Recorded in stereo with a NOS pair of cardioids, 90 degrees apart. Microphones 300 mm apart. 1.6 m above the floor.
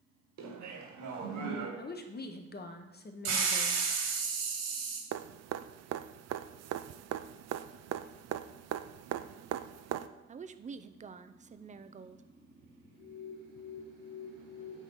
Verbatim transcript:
I wish we had gone, said Mary. I wish we had gone, said Marigold.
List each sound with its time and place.
0.4 s laughter: 60° right, 2 m; by 1.7 s 75° right, 4 m
1.8 s a woman speaking: 30° left, 1.2 m
3.2 s a hiss: 50° right, 2 m
5.1 s dripping: 60° right, 0.5 m
10.3 s a woman speaking: 25° right, 0.6 m
12.9 s an alarm: 55° left, 2.5 m